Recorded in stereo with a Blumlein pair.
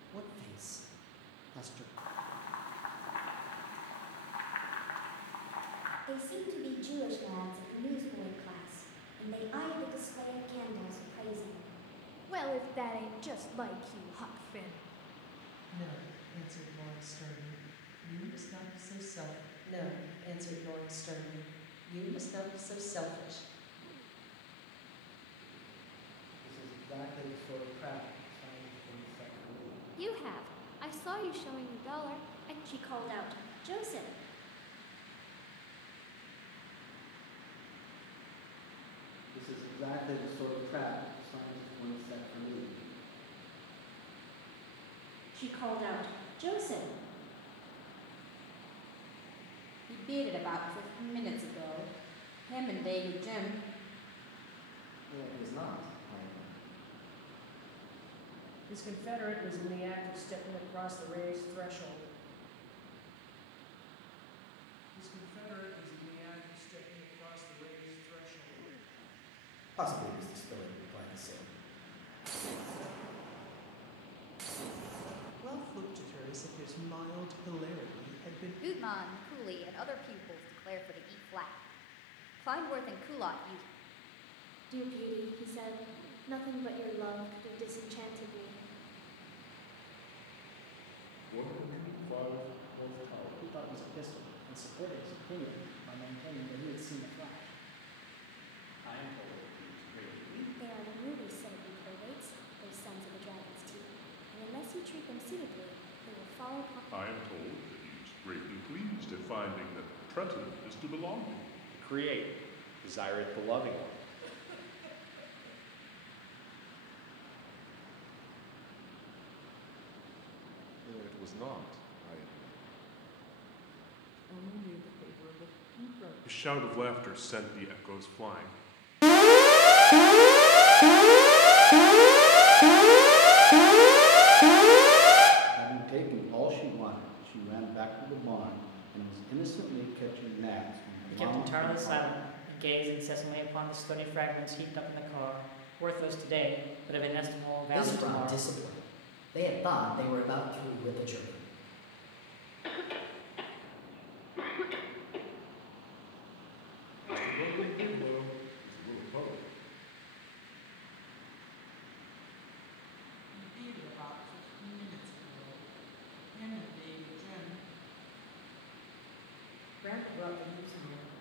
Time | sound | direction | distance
0.1 | a man speaking | 25° right | 0.7 m
2.0 | boiling | 60° left | 0.6 m
6.1 | a woman speaking | 55° right | 1.1 m
12.3 | a woman speaking | straight ahead | 0.7 m
15.7 | a woman speaking | 10° left | 1.6 m
19.6 | a woman speaking | 25° left | 1.3 m
26.4 | a man speaking | 15° left | 1.5 m
30.0 | a woman speaking | 5° left | 0.6 m
32.6 | a woman speaking | 35° right | 0.8 m
39.3 | a man speaking | 50° left | 1.0 m
45.3 | a woman speaking | 40° right | 0.8 m
49.9 | a woman speaking | 10° right | 0.8 m
55.1 | a man speaking | 45° left | 0.8 m
58.7 | a woman speaking | 15° right | 1.1 m
65.0 | a woman speaking | 10° left | 1.6 m
69.8 | a man speaking | 25° left | 1.3 m
72.2 | an explosion | 25° right | 0.5 m
75.4 | a woman speaking | 20° right | 1.0 m
78.6 | a woman speaking | 35° left | 0.5 m
84.7 | a woman speaking | 40° right | 0.9 m
91.3 | a man speaking | 70° left | 0.7 m
93.4 | a man speaking | 35° right | 0.7 m
98.8 | a man speaking | 50° left | 0.9 m
100.6 | a woman speaking | 15° right | 0.8 m
106.9 | a man speaking | 10° left | 0.9 m
111.7 | a man speaking | 45° right | 0.6 m
114.2 | a giggle | 60° right | 0.6 m
120.8 | a man speaking | 25° right | 0.6 m
124.2 | a woman speaking | 10° left | 0.6 m
126.2 | a man speaking | 5° left | 0.7 m
129.0 | an alarm | 20° left | 0.9 m
135.6 | a man speaking | 55° right | 0.6 m
141.1 | a man speaking | 60° right | 0.6 m
147.7 | a man speaking | 65° left | 0.9 m
152.6 | a cough | 25° left | 1.1 m
157.1 | a man speaking | 70° left | 0.6 m
163.3 | a woman speaking | 10° left | 1.7 m
169.8 | a woman speaking | 60° left | 0.8 m